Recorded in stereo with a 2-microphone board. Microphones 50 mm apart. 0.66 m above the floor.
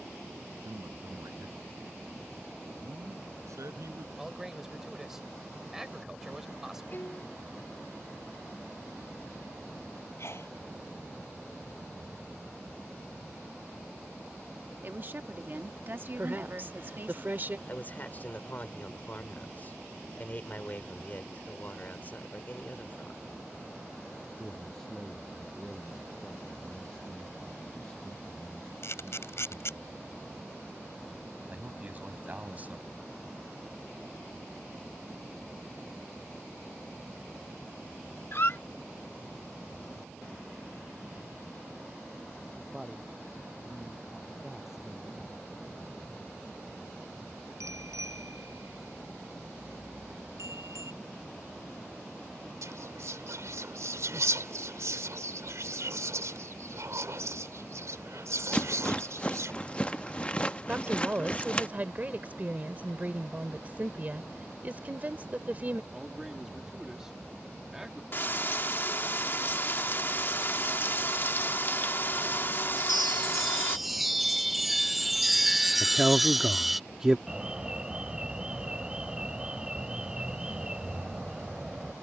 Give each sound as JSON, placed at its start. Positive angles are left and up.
{"t": 0.7, "sound": "a man speaking", "side_deg": -80}
{"t": 4.2, "sound": "a man speaking", "side_deg": -10}
{"t": 6.9, "sound": "a violin", "side_deg": 35}
{"t": 10.2, "sound": "a sneeze", "side_deg": 55}
{"t": 14.8, "sound": "a woman speaking", "side_deg": -40}
{"t": 16.1, "sound": "a woman speaking", "side_deg": -40}
{"t": 17.7, "sound": "a man speaking", "side_deg": 35}
{"t": 24.4, "sound": "a man speaking", "side_deg": 10}
{"t": 28.8, "sound": "a camera shutter", "side_deg": 60}
{"t": 31.5, "sound": "a man speaking", "side_deg": -30}
{"t": 38.3, "sound": "a squeak", "side_deg": 50}
{"t": 42.6, "sound": "a woman speaking", "side_deg": -5}
{"t": 47.6, "sound": "a bicycle bell", "side_deg": -80}
{"t": 52.6, "sound": "whispering", "side_deg": -70}
{"t": 58.5, "sound": "a rattle", "side_deg": 25}
{"t": 60.7, "sound": "a woman speaking", "side_deg": -30}
{"t": 65.9, "sound": "a man speaking", "side_deg": -10}
{"t": 68.1, "sound": "frying", "side_deg": 45}
{"t": 72.8, "sound": "a chime", "side_deg": -5}
{"t": 75.8, "sound": "a man speaking", "side_deg": -15}
{"t": 77.3, "sound": "an alarm", "side_deg": -15}